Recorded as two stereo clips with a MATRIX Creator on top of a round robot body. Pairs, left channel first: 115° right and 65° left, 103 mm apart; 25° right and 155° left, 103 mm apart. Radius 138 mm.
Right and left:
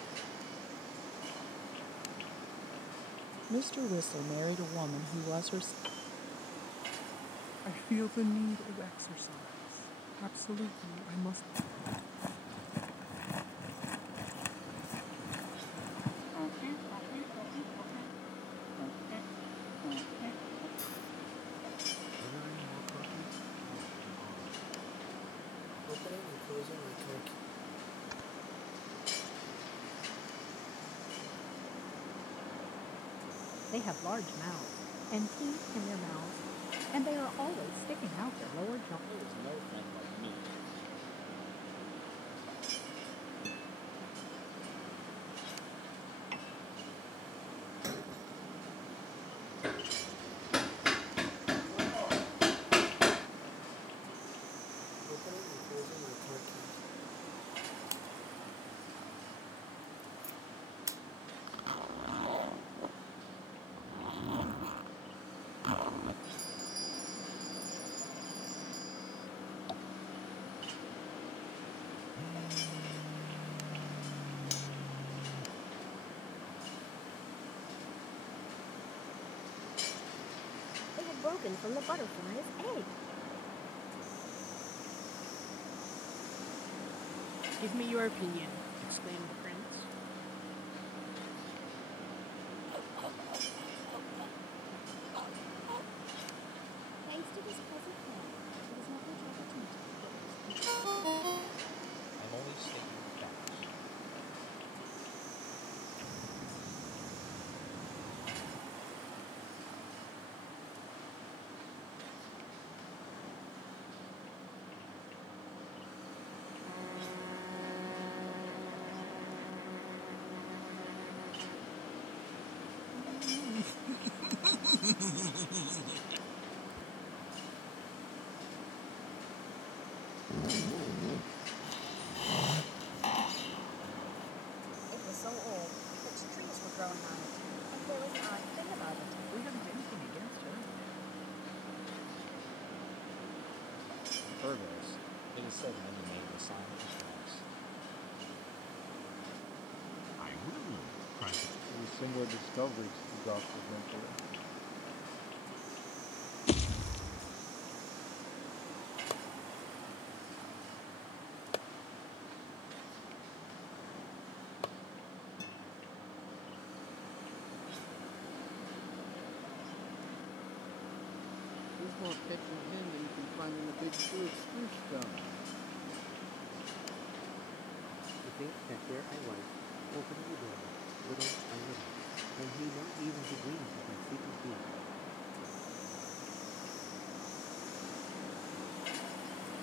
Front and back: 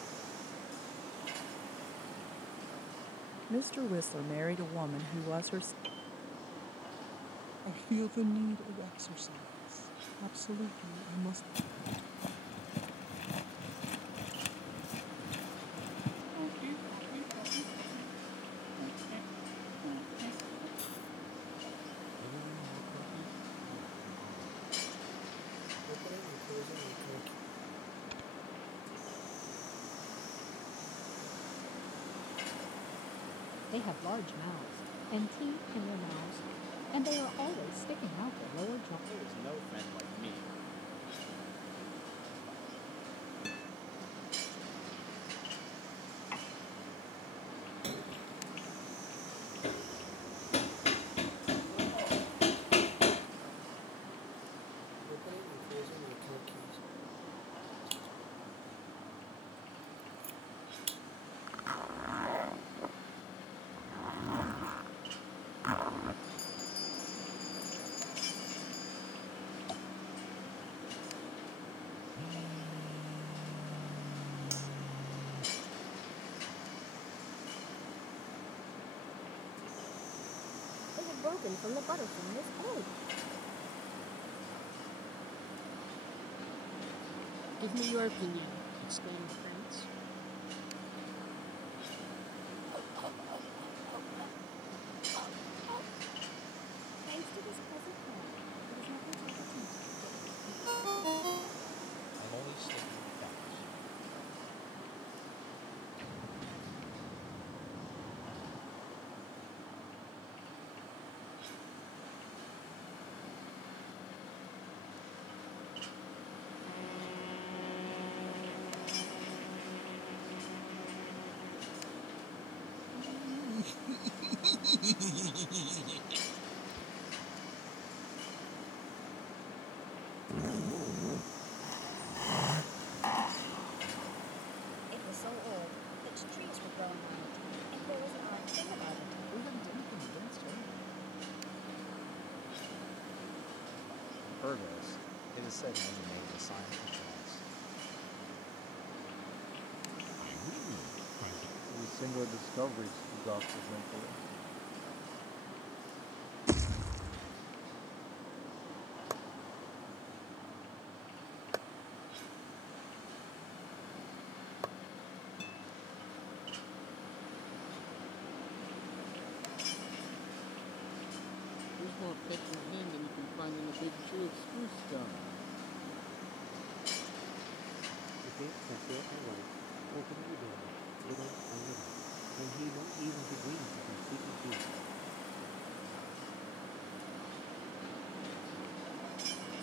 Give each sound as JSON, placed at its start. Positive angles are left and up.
{"t": 3.5, "sound": "a woman speaking", "azimuth_deg": 90}
{"t": 5.8, "sound": "a piano", "azimuth_deg": 165}
{"t": 7.7, "sound": "a woman speaking", "azimuth_deg": 175}
{"t": 11.5, "sound": "a rattle", "azimuth_deg": -45}
{"t": 16.3, "sound": "a squeak", "azimuth_deg": 175}
{"t": 20.8, "sound": "a hiss", "azimuth_deg": -55}
{"t": 22.2, "sound": "a man speaking", "azimuth_deg": 130}
{"t": 25.9, "sound": "keys jangling", "azimuth_deg": 160}
{"t": 28.1, "sound": "snoring", "azimuth_deg": 125}
{"t": 33.7, "sound": "a woman speaking", "azimuth_deg": -40}
{"t": 39.1, "sound": "a man speaking", "azimuth_deg": 70}
{"t": 43.5, "sound": "a guitar", "azimuth_deg": 70}
{"t": 46.3, "sound": "a piano", "azimuth_deg": 50}
{"t": 47.8, "sound": "breaking glass", "azimuth_deg": 130}
{"t": 49.6, "sound": "hammering", "azimuth_deg": -20}
{"t": 55.1, "sound": "keys jangling", "azimuth_deg": 130}
{"t": 61.5, "sound": "a zipper", "azimuth_deg": 90}
{"t": 66.2, "sound": "a bell", "azimuth_deg": 15}
{"t": 69.7, "sound": "tapping", "azimuth_deg": -70}
{"t": 72.1, "sound": "a phone buzzing", "azimuth_deg": 170}
{"t": 74.5, "sound": "cutlery clinking", "azimuth_deg": -135}
{"t": 81.0, "sound": "a woman speaking", "azimuth_deg": 180}
{"t": 87.6, "sound": "a woman speaking", "azimuth_deg": 135}
{"t": 92.7, "sound": "a dog barking", "azimuth_deg": 110}
{"t": 97.1, "sound": "a woman speaking", "azimuth_deg": 110}
{"t": 100.7, "sound": "a ringtone", "azimuth_deg": 115}
{"t": 102.2, "sound": "a man speaking", "azimuth_deg": -70}
{"t": 106.0, "sound": "an explosion", "azimuth_deg": 75}
{"t": 116.7, "sound": "a trumpet", "azimuth_deg": 5}
{"t": 123.0, "sound": "laughter", "azimuth_deg": 140}
{"t": 126.7, "sound": "tearing paper", "azimuth_deg": 20}
{"t": 130.3, "sound": "a zipper", "azimuth_deg": -140}
{"t": 131.6, "sound": "a squeak", "azimuth_deg": -90}
{"t": 134.9, "sound": "a woman speaking", "azimuth_deg": 130}
{"t": 139.3, "sound": "a man speaking", "azimuth_deg": -5}
{"t": 144.2, "sound": "a man speaking", "azimuth_deg": 35}
{"t": 150.2, "sound": "a man speaking", "azimuth_deg": 175}
{"t": 151.6, "sound": "a man speaking", "azimuth_deg": -150}
{"t": 156.5, "sound": "a pop", "azimuth_deg": -135}
{"t": 159.1, "sound": "chopping", "azimuth_deg": -140}
{"t": 165.4, "sound": "a guitar", "azimuth_deg": -55}
{"t": 171.8, "sound": "a man speaking", "azimuth_deg": 15}
{"t": 178.2, "sound": "a man speaking", "azimuth_deg": 140}